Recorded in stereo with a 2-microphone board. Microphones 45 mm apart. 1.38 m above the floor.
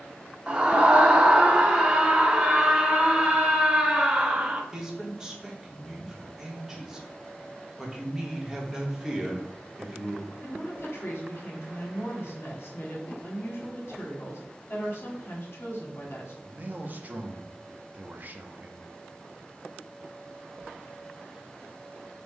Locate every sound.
0.5 s a scream: 20° right (ahead or behind), 0.7 m
4.7 s a man speaking: 10° right (ahead or behind), 1.0 m
10.4 s a woman speaking: 60° left (ahead or behind), 1.2 m
16.4 s a man speaking: 40° right (ahead or behind), 0.6 m